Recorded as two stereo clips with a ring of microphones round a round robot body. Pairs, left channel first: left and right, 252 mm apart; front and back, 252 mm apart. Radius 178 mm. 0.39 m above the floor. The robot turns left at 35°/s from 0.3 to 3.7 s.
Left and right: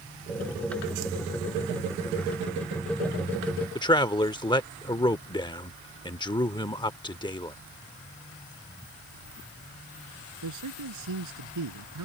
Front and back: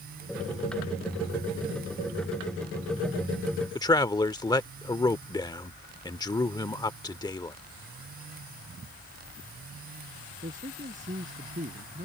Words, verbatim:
The travelers let a rope down and drew him up to daylight. There certainly seems to be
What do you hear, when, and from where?
3.8 s a man speaking: 50° left
10.4 s a man speaking: 110° right